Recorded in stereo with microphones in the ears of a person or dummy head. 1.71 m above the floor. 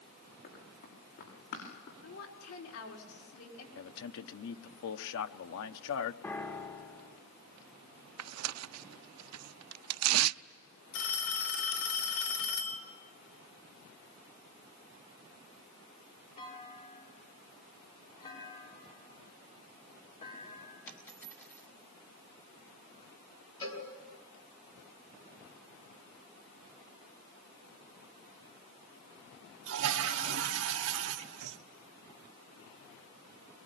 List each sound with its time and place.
0.4 s running footsteps: 55° left (ahead or behind), 8.5 m; by 1.9 s 60° left (ahead or behind), 8.5 m
2.0 s a woman speaking: 70° left (ahead or behind), 5 m
3.8 s a man speaking: 75° left (ahead or behind), 1.0 m
6.2 s a piano: 10° left (ahead or behind), 1.6 m
8.2 s tearing paper: 80° right, 0.5 m
10.9 s a phone ringing: 70° left (ahead or behind), 3 m
16.4 s a clunk: 40° left (ahead or behind), 5.5 m
20.9 s a dropped coin: 10° left (ahead or behind), 2.5 m
23.6 s a cowbell: 30° left (ahead or behind), 4 m
29.7 s a toilet flushing: 75° right (ahead or behind), 1.2 m